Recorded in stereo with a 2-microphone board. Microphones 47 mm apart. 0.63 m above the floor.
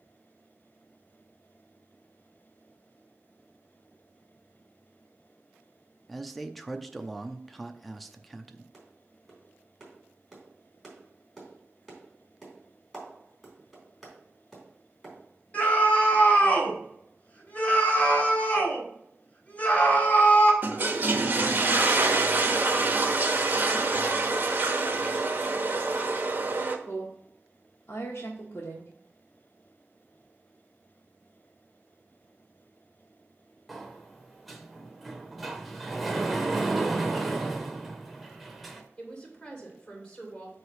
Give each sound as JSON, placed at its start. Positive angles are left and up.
{"t": 6.1, "sound": "a man speaking", "side_deg": 0, "distance_m": 0.5}
{"t": 8.7, "sound": "a clap", "side_deg": 0, "distance_m": 3.5}
{"t": 15.5, "sound": "a scream", "side_deg": 30, "distance_m": 3.5}
{"t": 20.6, "sound": "a toilet flushing", "side_deg": -45, "distance_m": 1.0}
{"t": 26.9, "sound": "a woman speaking", "side_deg": 55, "distance_m": 1.1}
{"t": 33.7, "sound": "a sliding door", "side_deg": 0, "distance_m": 0.9}
{"t": 39.0, "sound": "a woman speaking", "side_deg": 15, "distance_m": 2.5}